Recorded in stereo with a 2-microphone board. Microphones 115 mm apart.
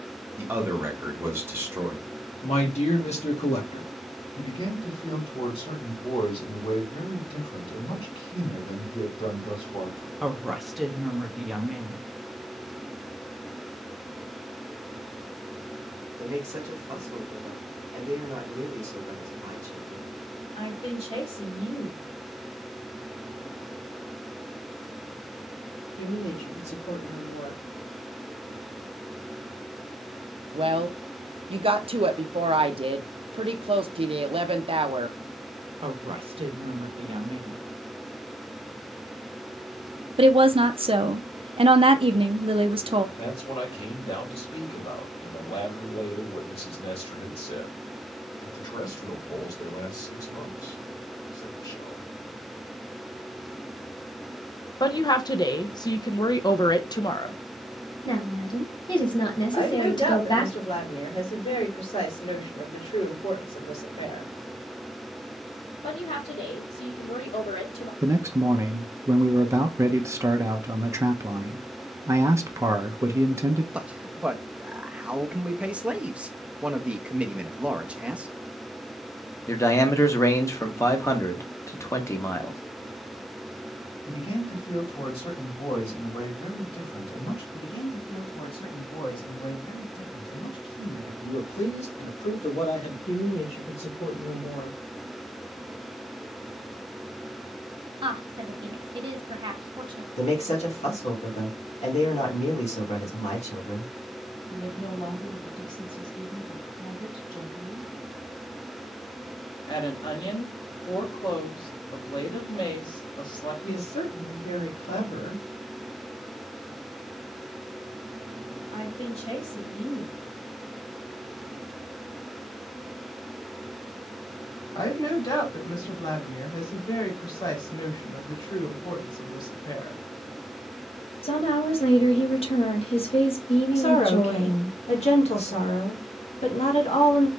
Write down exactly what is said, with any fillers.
The other record was destroyed. My dear Mister Collector, he began to feel towards certain boards in a way very different and much keener than he had done thus far. Arrested, murmured the young man. They make such a fuss over them, and they are not nearly so young as my children. I've been chasing you. I knew that you could support your work. Well, you got to it before I did. Pretty close to the eleventh hour. Arrested, murmured the young man. But it was not so, and on that evening Lily was told. That's what I came down to speak about, in the lab relay the witnesses Nestor had said. With the terrestrial poles, they last six months, said Michelle. But you have today, so you can worry over it tomorrow. Now, madam, it is not necessary I, I to doubt go back. Mister Vladimir has a very precise notion of the true importance of this affair. But you have today, so you can worry over it tomorrow. The next morning, when we were about ready to start out on the tramp line, I asked Pard what he intended. But, but uh, how can we pay slaves? One of the committeemen at large asked. Their diameters range from five hundred to twenty miles. He began to feel towards certain boys in a way very different and much. He began to feel towards certain boys in a way very different and much keener than. You were pleased and approved of what I had. You knew that you could support no more. Ah, said the Phoenix, it is perhaps fortunate. They make such a fuss over them, and they are not nearly so bright as my children. You live no longer with the decencies given of a private gentleman? Add an onion, four cloves, a blade of mace, a slice. He is certainly very clever. I've been chasing you. I have no doubt that Mister Vladimir has a very precise notion of the true importance of this affair. Some hours later he returned, his face beaming with joy. Sorrow came, a gentle sorrow, but not at all in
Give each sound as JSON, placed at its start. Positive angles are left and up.
{"t": 0.4, "sound": "a man speaking", "side_deg": -20, "distance_m": 1.5}
{"t": 2.4, "sound": "a man speaking", "side_deg": 75, "distance_m": 1.5}
{"t": 4.4, "sound": "a man speaking", "side_deg": 55, "distance_m": 3.0}
{"t": 10.2, "sound": "a woman speaking", "side_deg": 0, "distance_m": 1.0}
{"t": 16.2, "sound": "a man speaking", "side_deg": -30, "distance_m": 1.2}
{"t": 20.6, "sound": "a woman speaking", "side_deg": 60, "distance_m": 3.0}
{"t": 26.0, "sound": "a woman speaking", "side_deg": 70, "distance_m": 2.5}
{"t": 30.5, "sound": "a woman speaking", "side_deg": -55, "distance_m": 0.5}
{"t": 35.8, "sound": "a woman speaking", "side_deg": -55, "distance_m": 0.8}
{"t": 40.2, "sound": "a woman speaking", "side_deg": -55, "distance_m": 0.5}
{"t": 43.2, "sound": "a man speaking", "side_deg": 60, "distance_m": 3.0}
{"t": 48.4, "sound": "a man speaking", "side_deg": 35, "distance_m": 2.0}
{"t": 54.8, "sound": "a woman speaking", "side_deg": 35, "distance_m": 0.6}
{"t": 58.0, "sound": "a woman speaking", "side_deg": 45, "distance_m": 1.4}
{"t": 59.5, "sound": "a woman speaking", "side_deg": 60, "distance_m": 2.5}
{"t": 65.8, "sound": "a woman speaking", "side_deg": 75, "distance_m": 2.5}
{"t": 68.0, "sound": "a man speaking", "side_deg": -25, "distance_m": 0.6}
{"t": 73.7, "sound": "a man speaking", "side_deg": -10, "distance_m": 0.6}
{"t": 79.5, "sound": "a man speaking", "side_deg": 25, "distance_m": 0.8}
{"t": 84.1, "sound": "a man speaking", "side_deg": 55, "distance_m": 3.0}
{"t": 87.5, "sound": "a man speaking", "side_deg": 45, "distance_m": 1.8}
{"t": 91.2, "sound": "a man speaking", "side_deg": 75, "distance_m": 1.9}
{"t": 93.1, "sound": "a woman speaking", "side_deg": 65, "distance_m": 1.1}
{"t": 98.0, "sound": "a woman speaking", "side_deg": -45, "distance_m": 1.1}
{"t": 100.2, "sound": "a man speaking", "side_deg": 70, "distance_m": 2.0}
{"t": 104.5, "sound": "a woman speaking", "side_deg": 45, "distance_m": 2.5}
{"t": 109.7, "sound": "a woman speaking", "side_deg": 40, "distance_m": 1.6}
{"t": 113.6, "sound": "a woman speaking", "side_deg": 75, "distance_m": 2.0}
{"t": 118.7, "sound": "a woman speaking", "side_deg": 70, "distance_m": 2.5}
{"t": 124.8, "sound": "a woman speaking", "side_deg": 40, "distance_m": 2.0}
{"t": 131.2, "sound": "a woman speaking", "side_deg": 55, "distance_m": 1.1}
{"t": 133.8, "sound": "a woman speaking", "side_deg": 70, "distance_m": 1.7}